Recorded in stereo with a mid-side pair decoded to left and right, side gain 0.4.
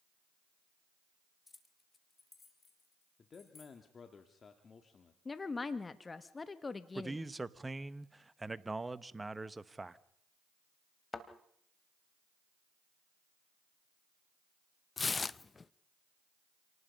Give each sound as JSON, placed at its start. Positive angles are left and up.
{"t": 1.5, "sound": "keys jangling", "azimuth_deg": 30, "distance_m": 1.9}
{"t": 3.2, "sound": "a man speaking", "azimuth_deg": 45, "distance_m": 1.9}
{"t": 5.2, "sound": "a woman speaking", "azimuth_deg": 30, "distance_m": 1.1}
{"t": 7.0, "sound": "a man speaking", "azimuth_deg": -20, "distance_m": 1.1}
{"t": 11.1, "sound": "a thud", "azimuth_deg": 35, "distance_m": 2.5}
{"t": 15.0, "sound": "tearing paper", "azimuth_deg": 35, "distance_m": 0.6}